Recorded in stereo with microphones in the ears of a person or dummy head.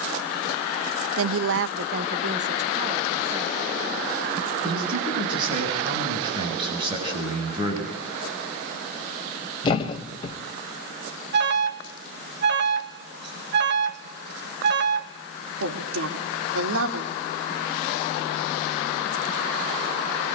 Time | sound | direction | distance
1.2 | a woman speaking | 75° right (ahead or behind) | 0.6 m
4.6 | a man speaking | 25° right (ahead or behind) | 9 m
9.6 | a thud | 30° left (ahead or behind) | 2 m
11.3 | an alarm | 60° right (ahead or behind) | 1.6 m
15.6 | a woman speaking | 80° right | 3.5 m